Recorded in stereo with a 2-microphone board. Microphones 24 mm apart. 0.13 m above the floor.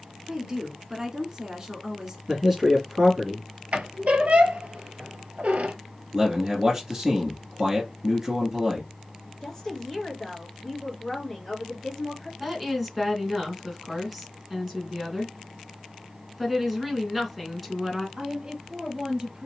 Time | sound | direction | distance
0.3 | a woman speaking | 30° right (ahead or behind) | 1.3 m
2.3 | a man speaking | 15° right (ahead or behind) | 1.9 m
3.7 | a squeak | 70° right (ahead or behind) | 0.6 m
6.1 | a man speaking | 20° right (ahead or behind) | 1.5 m
9.4 | a woman speaking | 20° left (ahead or behind) | 2 m
12.4 | a woman speaking | centre (ahead or behind) | 1.4 m
18.2 | a woman speaking | 30° right (ahead or behind) | 2 m